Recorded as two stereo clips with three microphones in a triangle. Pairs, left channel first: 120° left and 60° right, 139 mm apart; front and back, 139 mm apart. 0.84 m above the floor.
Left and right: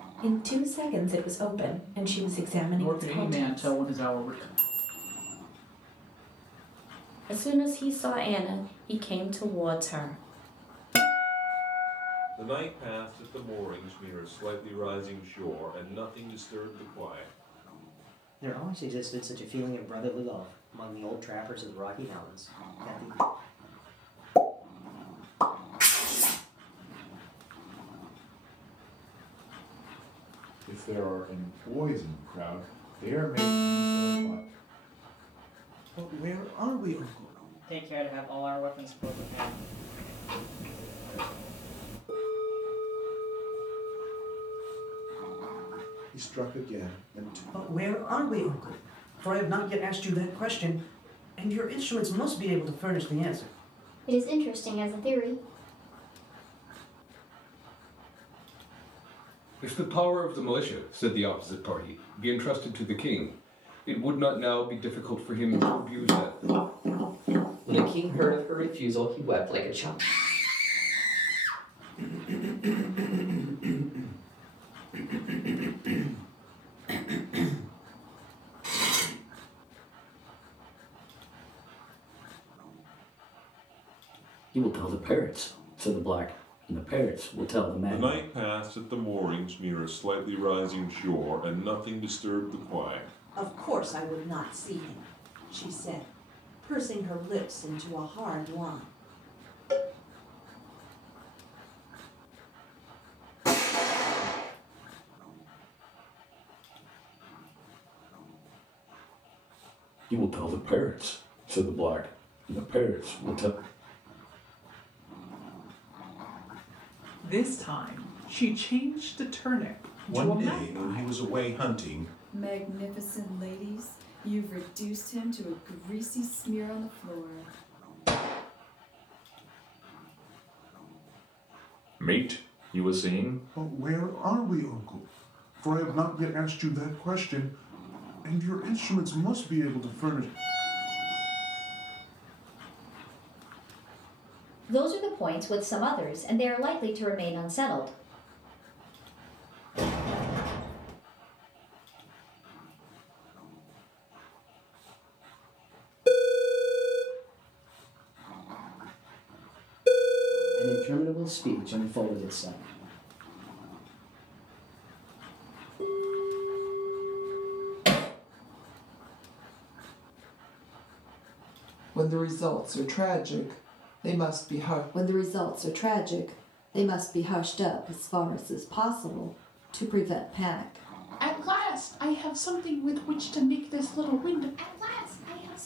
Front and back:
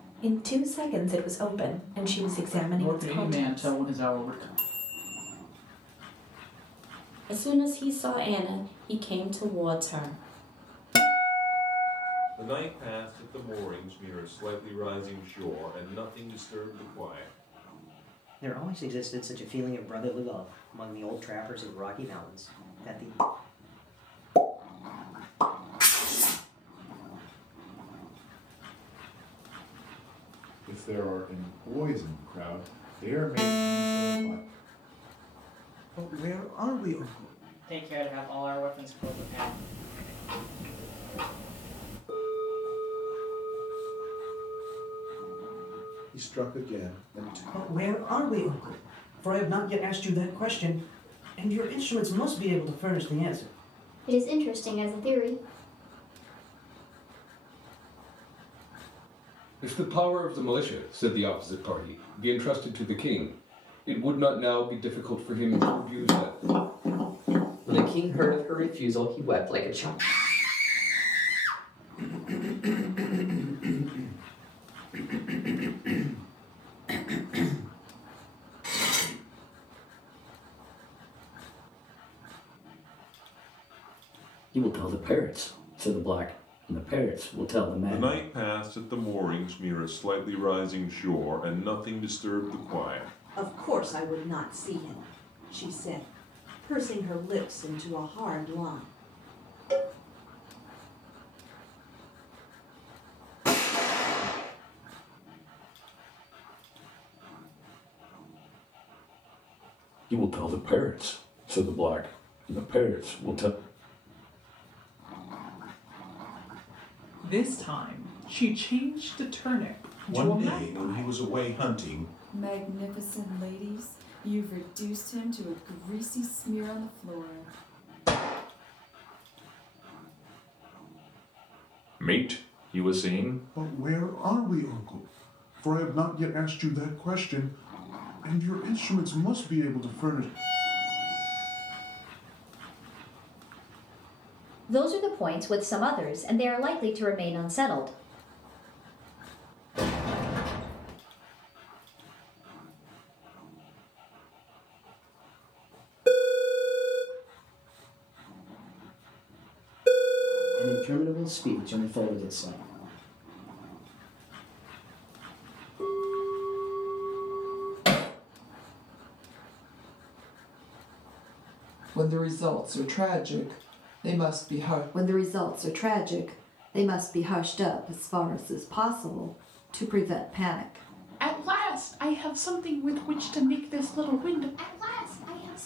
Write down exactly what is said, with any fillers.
In two seconds it was open, and she was examining its contents. What did E-Man tell when his hour would come? As soon as he saw Anna, he came towards her. The night passed at the moorings near a slightly rising shore, and nothing disturbed the quiet. There always existed such a feeling of brotherly love among the old trappers of the Rocky Mountains that the... If there are any boys in the crowd, they are making me so much. But where are we, Uncle? Take care to have all our weapons pulled with hand. He struck again, and two. But where are we, Uncle? For I have not yet asked you that question, and your instruments must be able to furnish the answer. It is interesting as a theory. If the power of the militia, said the opposite party, be entrusted to the king, it would not now be difficult for him to abuse that. When the king heard of her refusal, he wept like a child. You will tell the parrots, said the black, and the parrots will tell the man. The night passed at the moorings near a slightly rising shore, and nothing disturbed the quiet. Of course I would not see him, she said, pursing her lips into a hard line. You will tell the parrots, said the black, and the parrots will tell... This time, she changed the turnip. One day, when he was away hunting... Magnificent ladies, you've reduced him to a greasy smear on the floor. Mate, you were saying? But where are we, Uncle? For I have not yet asked you that question, and your instruments must be able to furnish... Those are the points with some others, and they are likely to remain unsettled. An interminable speech unfolded itself. When the results are tragic, they must be hushed. When the results are tragic, they must be hushed up as far as is possible to prevent panic. At last, I have something with which to make this little window. At last, I have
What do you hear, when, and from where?
0.2 s a woman speaking: 85° right, 1.3 m
2.8 s a man speaking: 155° left, 1.1 m
4.6 s a chime: 30° left, 0.9 m
7.3 s a woman speaking: 165° right, 0.6 m
10.9 s a guitar: 50° left, 0.7 m
12.4 s a man speaking: 70° right, 1.1 m
18.4 s a man speaking: 75° right, 0.6 m
23.2 s a pop: 50° left, 1.2 m
25.8 s tearing paper: 55° right, 0.9 m
30.7 s a man speaking: 90° right, 1.1 m
33.4 s an alarm: 85° left, 0.8 m
36.0 s a man speaking: 60° right, 0.5 m
37.7 s a man speaking: 85° right, 1.5 m
39.0 s ticking: 130° left, 0.9 m
42.1 s a bell: 95° right, 1.3 m
46.1 s a man speaking: 50° right, 1.2 m
47.5 s a man speaking: 30° left, 1.2 m
54.1 s a woman speaking: 20° right, 1.5 m
59.6 s a man speaking: straight behind, 0.9 m
65.5 s tapping: 65° right, 0.7 m
67.7 s a man speaking: 60° right, 1.8 m
70.0 s a scream: 75° right, 2.0 m
72.0 s a cough: 85° right, 0.7 m
78.6 s cutlery clinking: 85° right, 2.0 m
84.5 s a man speaking: 35° left, 1.0 m
87.9 s a man speaking: 45° right, 0.5 m
93.4 s a woman speaking: 55° right, 1.3 m
99.7 s a cowbell: 115° right, 1.0 m
103.5 s an explosion: 60° left, 1.0 m
110.1 s a man speaking: 35° right, 1.1 m
117.2 s a woman speaking: 50° left, 0.8 m
120.1 s a man speaking: 25° left, 1.2 m
122.3 s a woman speaking: 40° left, 1.0 m
128.1 s a gunshot: 60° right, 1.7 m
132.0 s a man speaking: 100° right, 0.7 m
133.6 s a man speaking: 20° right, 0.7 m
140.3 s a violin: 60° left, 0.9 m
144.7 s a woman speaking: 75° left, 0.6 m
149.8 s a sliding door: 90° right, 0.9 m
156.1 s a phone ringing: 95° right, 1.2 m
160.6 s a man speaking: 45° right, 0.6 m
165.8 s a bell: 90° right, 1.4 m
167.8 s hammering: 50° right, 1.4 m
171.9 s a woman speaking: 160° left, 1.1 m
174.9 s a woman speaking: 110° left, 0.8 m
181.2 s a man speaking: 115° left, 0.6 m
184.6 s a man speaking: 55° right, 1.5 m